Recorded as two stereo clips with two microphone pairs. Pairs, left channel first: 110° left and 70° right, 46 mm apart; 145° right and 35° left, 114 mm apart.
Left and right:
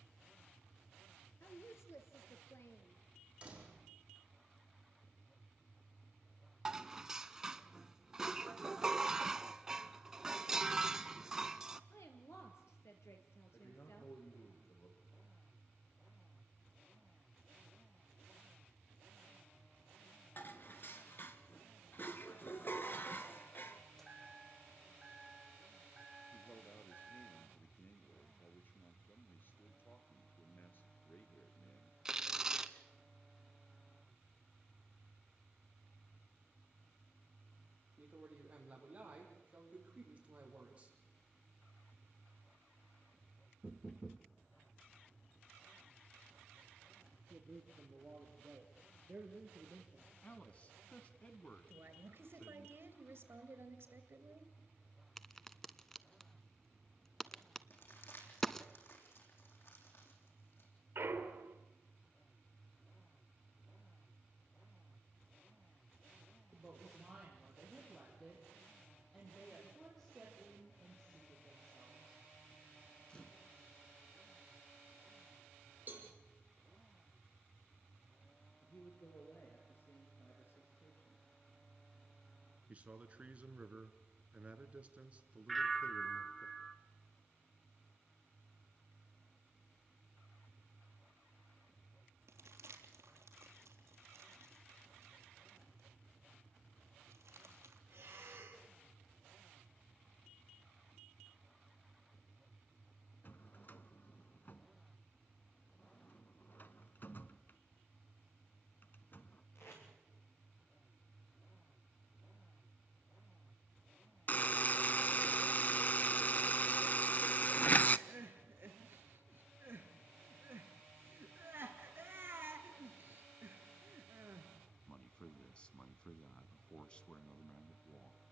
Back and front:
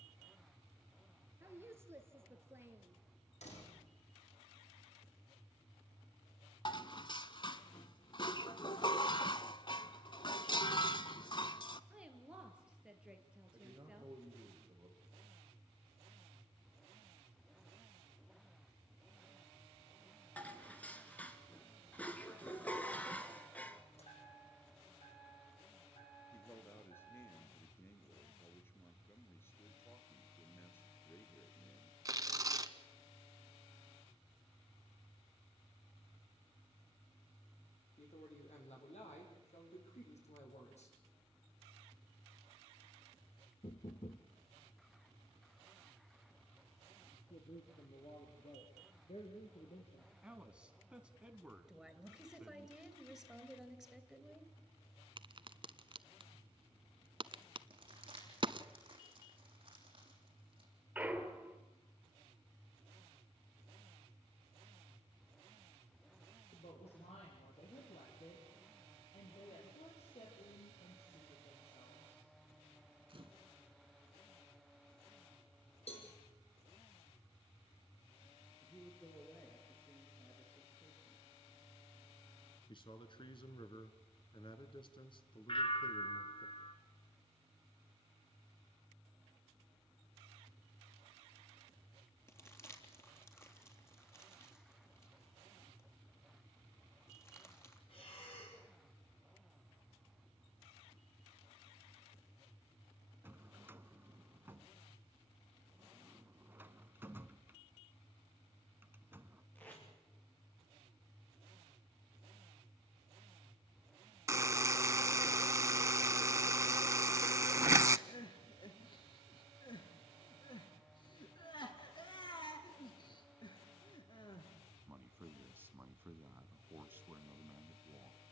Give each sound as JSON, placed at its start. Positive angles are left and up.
{"t": 1.4, "sound": "a woman speaking", "azimuth_deg": 100, "distance_m": 3.0}
{"t": 3.4, "sound": "a door slam", "azimuth_deg": -140, "distance_m": 6.0}
{"t": 6.7, "sound": "dishes clattering", "azimuth_deg": -145, "distance_m": 0.9}
{"t": 11.9, "sound": "a woman speaking", "azimuth_deg": 115, "distance_m": 4.0}
{"t": 13.5, "sound": "a man speaking", "azimuth_deg": 105, "distance_m": 9.5}
{"t": 20.4, "sound": "dishes clattering", "azimuth_deg": 140, "distance_m": 1.8}
{"t": 24.0, "sound": "a chime", "azimuth_deg": -170, "distance_m": 8.5}
{"t": 26.3, "sound": "a man speaking", "azimuth_deg": 145, "distance_m": 2.5}
{"t": 32.0, "sound": "tearing paper", "azimuth_deg": -5, "distance_m": 1.1}
{"t": 38.0, "sound": "a man speaking", "azimuth_deg": -135, "distance_m": 8.5}
{"t": 43.6, "sound": "knocking", "azimuth_deg": -160, "distance_m": 1.3}
{"t": 47.3, "sound": "a man speaking", "azimuth_deg": -135, "distance_m": 3.0}
{"t": 50.2, "sound": "a man speaking", "azimuth_deg": 105, "distance_m": 1.5}
{"t": 51.7, "sound": "a woman speaking", "azimuth_deg": -55, "distance_m": 3.0}
{"t": 55.2, "sound": "a crack", "azimuth_deg": 30, "distance_m": 0.9}
{"t": 57.7, "sound": "crumpling", "azimuth_deg": 75, "distance_m": 6.0}
{"t": 61.0, "sound": "a clunk", "azimuth_deg": -45, "distance_m": 2.0}
{"t": 66.5, "sound": "a woman speaking", "azimuth_deg": -170, "distance_m": 5.5}
{"t": 73.1, "sound": "a camera shutter", "azimuth_deg": 45, "distance_m": 1.7}
{"t": 75.9, "sound": "a cowbell", "azimuth_deg": -125, "distance_m": 5.5}
{"t": 78.6, "sound": "a man speaking", "azimuth_deg": 140, "distance_m": 4.0}
{"t": 82.7, "sound": "a man speaking", "azimuth_deg": -125, "distance_m": 2.5}
{"t": 85.5, "sound": "a bell", "azimuth_deg": -170, "distance_m": 1.9}
{"t": 92.3, "sound": "crumpling", "azimuth_deg": -80, "distance_m": 3.0}
{"t": 97.9, "sound": "breathing", "azimuth_deg": -110, "distance_m": 8.5}
{"t": 103.2, "sound": "a drawer", "azimuth_deg": 100, "distance_m": 0.8}
{"t": 109.5, "sound": "tape being pulled", "azimuth_deg": 140, "distance_m": 8.0}
{"t": 114.3, "sound": "a buzzer", "azimuth_deg": 85, "distance_m": 0.6}
{"t": 118.1, "sound": "crying", "azimuth_deg": -105, "distance_m": 2.5}
{"t": 124.9, "sound": "a man speaking", "azimuth_deg": 85, "distance_m": 1.1}